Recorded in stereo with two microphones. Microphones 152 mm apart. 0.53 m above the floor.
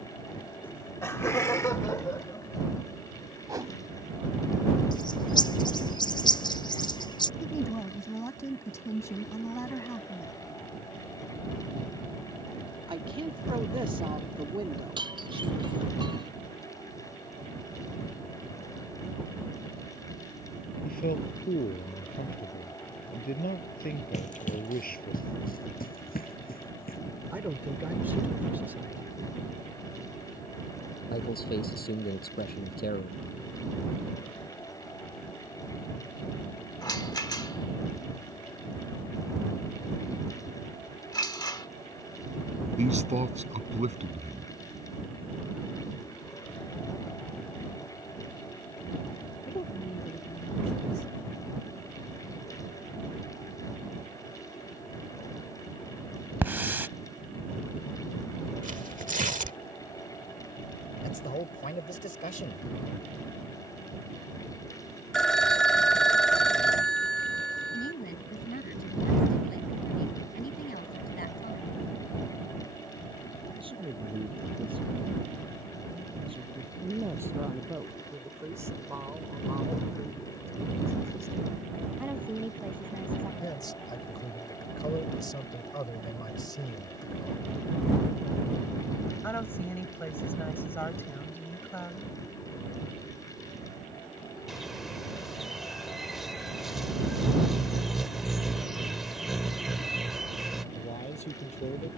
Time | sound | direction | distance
0.6 | laughter | 15° left (ahead or behind) | ?
3.5 | a whoosh | 25° right (ahead or behind) | ?
4.9 | a bird | 30° left (ahead or behind) | ?
7.4 | a woman speaking | 20° left (ahead or behind) | ?
12.9 | a woman speaking | 35° right (ahead or behind) | ?
15.0 | dishes clattering | 30° right (ahead or behind) | ?
20.9 | a man speaking | 75° left (ahead or behind) | ?
24.1 | running footsteps | 50° left (ahead or behind) | ?
27.3 | a man speaking | 10° right (ahead or behind) | ?
31.1 | a man speaking | 85° left | ?
36.8 | a rattle | 25° left (ahead or behind) | ?
42.8 | a man speaking | 50° right (ahead or behind) | ?
49.5 | a woman speaking | 45° left (ahead or behind) | ?
56.4 | a hiss | 15° right (ahead or behind) | ?
58.6 | tearing paper | 60° right (ahead or behind) | ?
61.0 | a man speaking | 60° left (ahead or behind) | ?
65.1 | a phone ringing | 5° left (ahead or behind) | ?
67.7 | a woman speaking | 75° left (ahead or behind) | ?
73.6 | a man speaking | 35° right (ahead or behind) | ?
76.8 | a woman speaking | 15° right (ahead or behind) | ?
78.1 | a woman speaking | 20° right (ahead or behind) | ?
82.0 | a woman speaking | 10° right (ahead or behind) | ?
83.4 | a man speaking | 25° left (ahead or behind) | ?
89.2 | a woman speaking | 15° left (ahead or behind) | ?
94.5 | a bird | centre (ahead or behind) | ?
100.8 | a man speaking | 45° left (ahead or behind) | ?